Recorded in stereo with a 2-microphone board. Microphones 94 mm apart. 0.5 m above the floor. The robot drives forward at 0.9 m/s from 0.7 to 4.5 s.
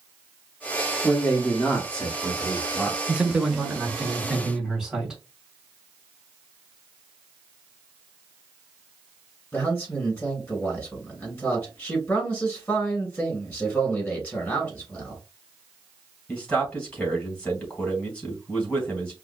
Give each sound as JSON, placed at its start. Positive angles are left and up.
{"t": 1.0, "sound": "a man speaking", "side_deg": 10, "distance_m": 1.6}
{"t": 3.1, "sound": "a man speaking", "side_deg": -10, "distance_m": 1.0}
{"t": 9.5, "sound": "a man speaking", "side_deg": 15, "distance_m": 2.5}
{"t": 16.3, "sound": "a man speaking", "side_deg": 15, "distance_m": 2.5}